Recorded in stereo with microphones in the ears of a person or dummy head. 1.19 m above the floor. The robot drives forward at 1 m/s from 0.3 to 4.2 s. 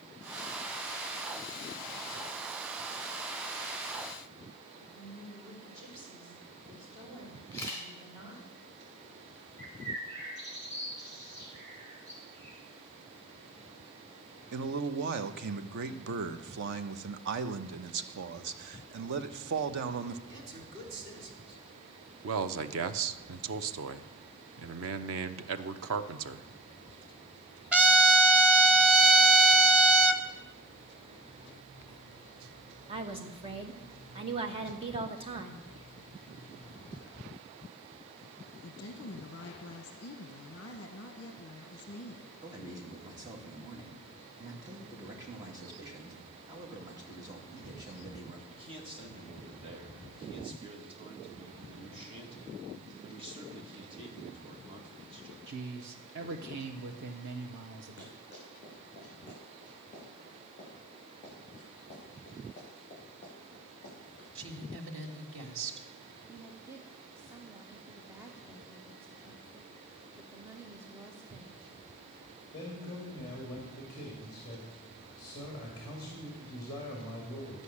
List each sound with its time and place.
4.8 s a woman speaking: 15° right (ahead or behind), 4.5 m
7.5 s a camera shutter: 15° left (ahead or behind), 3.5 m
9.6 s a bird: 35° right (ahead or behind), 3 m
14.5 s a man speaking: 60° right (ahead or behind), 0.7 m
20.3 s a man speaking: 80° right, 3 m
22.2 s a man speaking: 70° right (ahead or behind), 0.6 m
27.7 s a trumpet: 5° right (ahead or behind), 0.6 m
32.9 s a woman speaking: 25° right (ahead or behind), 1.1 m
38.6 s a woman speaking: 55° left (ahead or behind), 1.0 m
42.4 s a man speaking: 20° right (ahead or behind), 2 m
48.5 s a man speaking: 25° right (ahead or behind), 2 m
55.5 s a man speaking: 60° right (ahead or behind), 0.8 m
58.0 s running footsteps: 35° left (ahead or behind), 5.5 m; by 64.2 s 40° left (ahead or behind), 9.5 m
64.3 s a woman speaking: 75° right (ahead or behind), 1.9 m
66.3 s a woman speaking: 15° right (ahead or behind), 0.8 m
72.5 s a man speaking: 20° left (ahead or behind), 2 m